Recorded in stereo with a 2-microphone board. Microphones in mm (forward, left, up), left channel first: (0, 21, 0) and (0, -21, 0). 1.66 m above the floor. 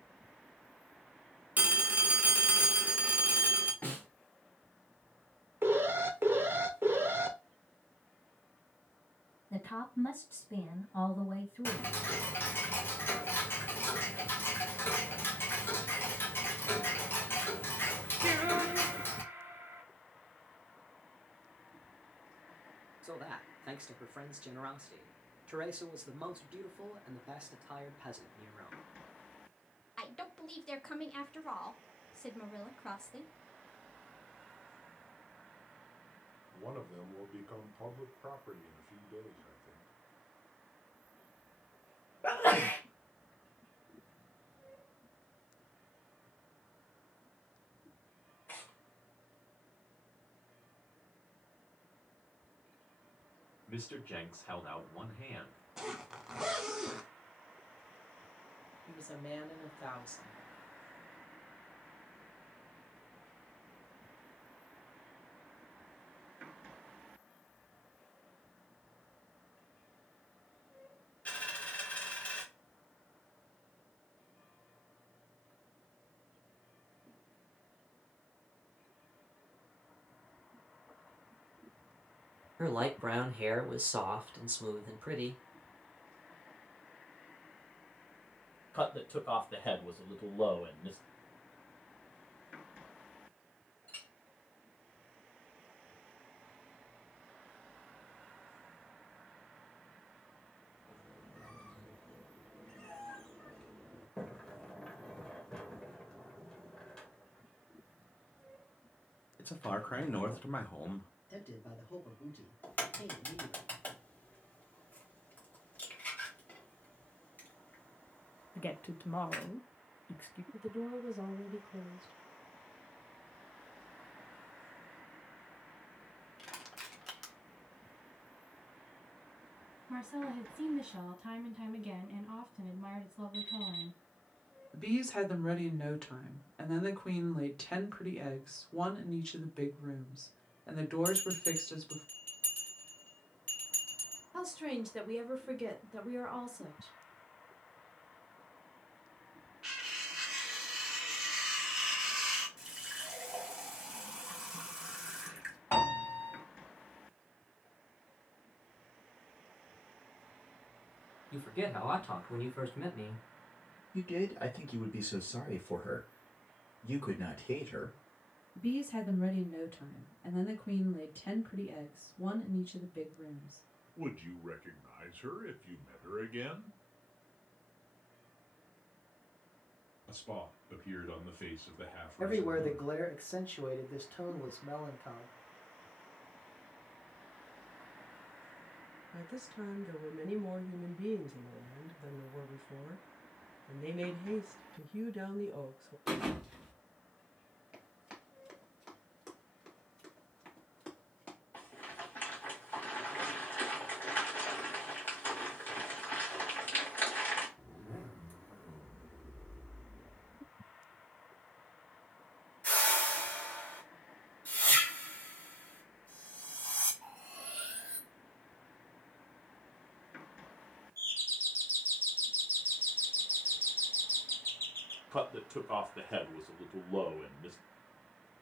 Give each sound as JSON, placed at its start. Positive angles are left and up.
{"t": 1.6, "sound": "a phone ringing", "side_deg": -40, "distance_m": 0.6}
{"t": 3.8, "sound": "a snare drum", "side_deg": 40, "distance_m": 2.0}
{"t": 5.6, "sound": "an alarm", "side_deg": -60, "distance_m": 0.6}
{"t": 9.5, "sound": "a woman speaking", "side_deg": 70, "distance_m": 1.8}
{"t": 11.7, "sound": "ticking", "side_deg": 60, "distance_m": 0.6}
{"t": 18.2, "sound": "singing", "side_deg": -65, "distance_m": 0.6}
{"t": 23.0, "sound": "a man speaking", "side_deg": -30, "distance_m": 0.7}
{"t": 30.0, "sound": "a woman speaking", "side_deg": 15, "distance_m": 0.7}
{"t": 36.5, "sound": "a man speaking", "side_deg": -10, "distance_m": 1.1}
{"t": 42.2, "sound": "a sneeze", "side_deg": 50, "distance_m": 0.8}
{"t": 48.5, "sound": "tearing paper", "side_deg": 45, "distance_m": 1.0}
{"t": 53.7, "sound": "a man speaking", "side_deg": 50, "distance_m": 1.0}
{"t": 55.8, "sound": "a zipper", "side_deg": -15, "distance_m": 0.5}
{"t": 58.9, "sound": "a woman speaking", "side_deg": 25, "distance_m": 1.0}
{"t": 71.2, "sound": "a dropped coin", "side_deg": 30, "distance_m": 2.0}
{"t": 82.6, "sound": "a man speaking", "side_deg": -40, "distance_m": 0.9}
{"t": 88.7, "sound": "a man speaking", "side_deg": 40, "distance_m": 1.2}
{"t": 93.9, "sound": "a clink", "side_deg": 45, "distance_m": 1.6}
{"t": 100.9, "sound": "a squeak", "side_deg": 15, "distance_m": 1.5}
{"t": 104.2, "sound": "a sliding door", "side_deg": 15, "distance_m": 0.8}
{"t": 109.4, "sound": "a man speaking", "side_deg": 45, "distance_m": 0.6}
{"t": 111.3, "sound": "a man speaking", "side_deg": 65, "distance_m": 1.4}
{"t": 112.6, "sound": "a crack", "side_deg": 45, "distance_m": 1.3}
{"t": 118.5, "sound": "a woman speaking", "side_deg": 45, "distance_m": 0.5}
{"t": 120.5, "sound": "a woman speaking", "side_deg": -5, "distance_m": 1.3}
{"t": 126.4, "sound": "crushing", "side_deg": 5, "distance_m": 0.8}
{"t": 129.9, "sound": "a woman speaking", "side_deg": -10, "distance_m": 1.4}
{"t": 133.3, "sound": "an alarm clock", "side_deg": 50, "distance_m": 1.7}
{"t": 134.7, "sound": "a woman speaking", "side_deg": 20, "distance_m": 1.0}
{"t": 141.1, "sound": "a bell", "side_deg": 35, "distance_m": 1.8}
{"t": 144.3, "sound": "a woman speaking", "side_deg": -10, "distance_m": 1.0}
{"t": 149.6, "sound": "cutlery clinking", "side_deg": -15, "distance_m": 0.9}
{"t": 152.6, "sound": "a running tap", "side_deg": -15, "distance_m": 1.3}
{"t": 155.7, "sound": "a piano", "side_deg": 80, "distance_m": 1.6}
{"t": 161.3, "sound": "a man speaking", "side_deg": 40, "distance_m": 1.5}
{"t": 163.9, "sound": "a man speaking", "side_deg": 60, "distance_m": 1.2}
{"t": 168.6, "sound": "a woman speaking", "side_deg": 70, "distance_m": 1.8}
{"t": 174.0, "sound": "a man speaking", "side_deg": -45, "distance_m": 0.8}
{"t": 180.1, "sound": "a man speaking", "side_deg": 75, "distance_m": 1.1}
{"t": 182.2, "sound": "a man speaking", "side_deg": 45, "distance_m": 1.1}
{"t": 189.1, "sound": "a woman speaking", "side_deg": -5, "distance_m": 1.3}
{"t": 196.1, "sound": "a thud", "side_deg": -10, "distance_m": 1.0}
{"t": 197.7, "sound": "running footsteps", "side_deg": -25, "distance_m": 1.8}
{"t": 201.5, "sound": "a rattle", "side_deg": 50, "distance_m": 1.9}
{"t": 207.6, "sound": "a zipper", "side_deg": 45, "distance_m": 1.4}
{"t": 212.6, "sound": "a whoosh", "side_deg": 35, "distance_m": 1.6}
{"t": 217.0, "sound": "cutlery clinking", "side_deg": -25, "distance_m": 1.1}
{"t": 221.0, "sound": "a doorbell", "side_deg": 80, "distance_m": 0.9}
{"t": 225.1, "sound": "a man speaking", "side_deg": -20, "distance_m": 0.7}